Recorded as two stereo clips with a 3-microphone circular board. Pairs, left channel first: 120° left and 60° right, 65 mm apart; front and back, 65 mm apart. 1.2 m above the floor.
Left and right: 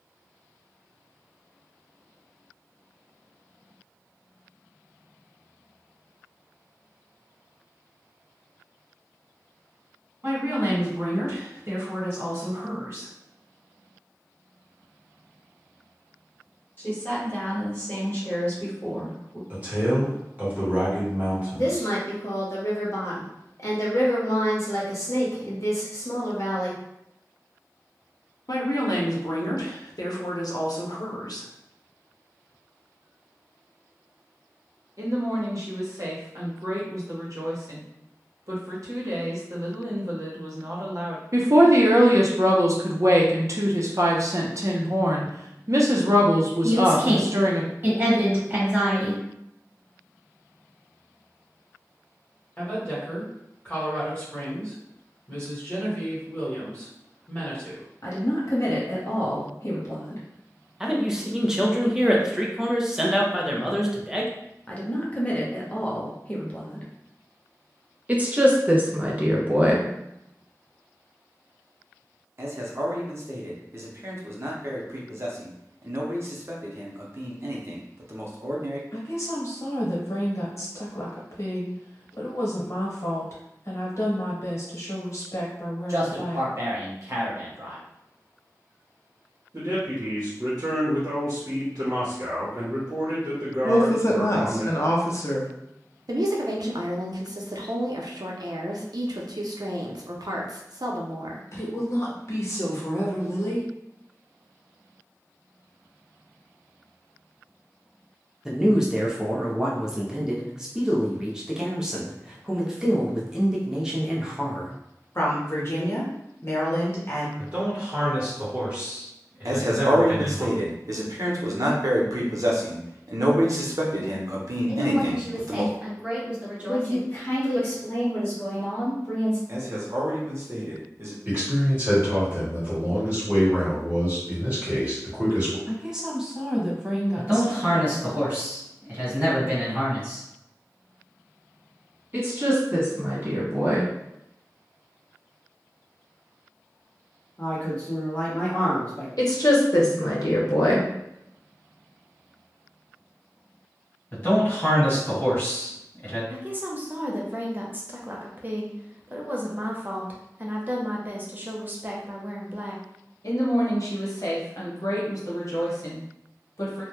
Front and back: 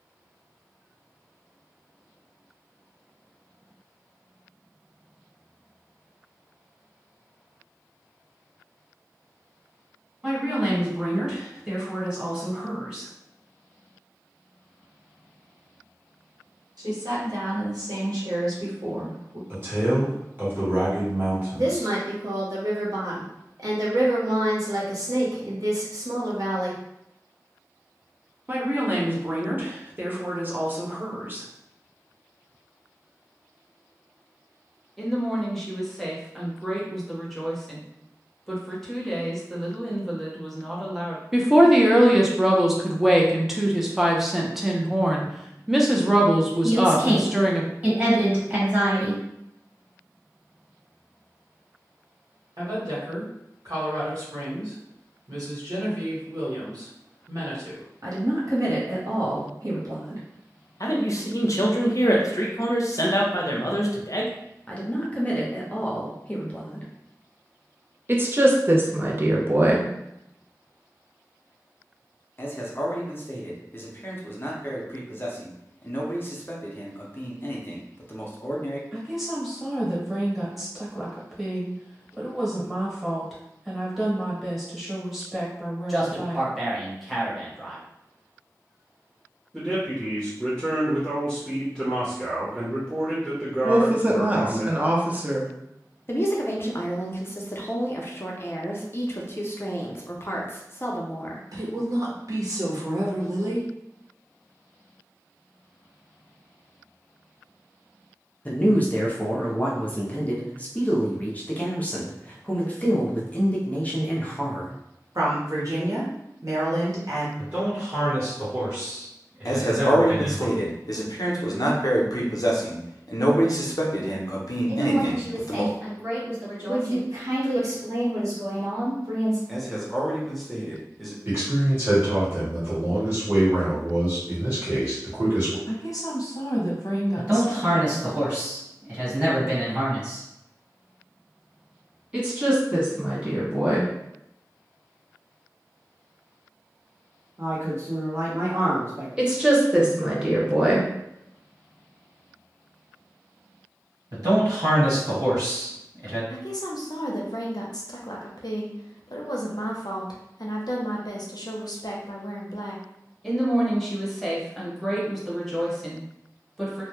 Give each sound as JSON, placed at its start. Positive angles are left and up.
{"t": 10.2, "sound": "a woman speaking", "azimuth_deg": -110, "distance_m": 1.3}
{"t": 16.8, "sound": "a woman speaking", "azimuth_deg": 180, "distance_m": 1.1}
{"t": 19.5, "sound": "a man speaking", "azimuth_deg": -120, "distance_m": 1.1}
{"t": 21.6, "sound": "a woman speaking", "azimuth_deg": 160, "distance_m": 0.9}
{"t": 28.5, "sound": "a woman speaking", "azimuth_deg": 120, "distance_m": 0.7}
{"t": 35.0, "sound": "a woman speaking", "azimuth_deg": -85, "distance_m": 0.8}
{"t": 41.3, "sound": "a woman speaking", "azimuth_deg": -95, "distance_m": 0.5}
{"t": 46.6, "sound": "a woman speaking", "azimuth_deg": -115, "distance_m": 1.3}
{"t": 52.6, "sound": "a woman speaking", "azimuth_deg": -170, "distance_m": 1.2}
{"t": 58.0, "sound": "a woman speaking", "azimuth_deg": 160, "distance_m": 1.0}
{"t": 60.8, "sound": "a man speaking", "azimuth_deg": 20, "distance_m": 0.5}
{"t": 64.7, "sound": "a woman speaking", "azimuth_deg": 60, "distance_m": 0.6}
{"t": 68.1, "sound": "a woman speaking", "azimuth_deg": -125, "distance_m": 0.5}
{"t": 72.4, "sound": "a man speaking", "azimuth_deg": -40, "distance_m": 0.6}
{"t": 78.9, "sound": "a woman speaking", "azimuth_deg": 95, "distance_m": 0.9}
{"t": 85.9, "sound": "a man speaking", "azimuth_deg": -90, "distance_m": 0.9}
{"t": 89.5, "sound": "a man speaking", "azimuth_deg": -95, "distance_m": 0.8}
{"t": 93.6, "sound": "a woman speaking", "azimuth_deg": 125, "distance_m": 0.5}
{"t": 96.1, "sound": "a woman speaking", "azimuth_deg": -55, "distance_m": 0.5}
{"t": 101.5, "sound": "a woman speaking", "azimuth_deg": 160, "distance_m": 0.8}
{"t": 108.5, "sound": "a man speaking", "azimuth_deg": 5, "distance_m": 0.6}
{"t": 115.2, "sound": "a woman speaking", "azimuth_deg": 160, "distance_m": 0.9}
{"t": 117.4, "sound": "a man speaking", "azimuth_deg": -115, "distance_m": 1.0}
{"t": 119.5, "sound": "a man speaking", "azimuth_deg": -25, "distance_m": 0.6}
{"t": 124.7, "sound": "a woman speaking", "azimuth_deg": -130, "distance_m": 1.2}
{"t": 126.6, "sound": "a woman speaking", "azimuth_deg": 180, "distance_m": 1.0}
{"t": 129.5, "sound": "a man speaking", "azimuth_deg": -90, "distance_m": 0.9}
{"t": 131.2, "sound": "a man speaking", "azimuth_deg": -115, "distance_m": 1.1}
{"t": 135.7, "sound": "a woman speaking", "azimuth_deg": 20, "distance_m": 0.7}
{"t": 137.2, "sound": "a man speaking", "azimuth_deg": -110, "distance_m": 1.4}
{"t": 142.1, "sound": "a woman speaking", "azimuth_deg": -110, "distance_m": 1.4}
{"t": 147.4, "sound": "a man speaking", "azimuth_deg": 180, "distance_m": 0.6}
{"t": 149.2, "sound": "a woman speaking", "azimuth_deg": 105, "distance_m": 0.8}
{"t": 154.1, "sound": "a man speaking", "azimuth_deg": 175, "distance_m": 1.4}
{"t": 156.3, "sound": "a woman speaking", "azimuth_deg": 0, "distance_m": 0.6}
{"t": 163.2, "sound": "a woman speaking", "azimuth_deg": 90, "distance_m": 0.9}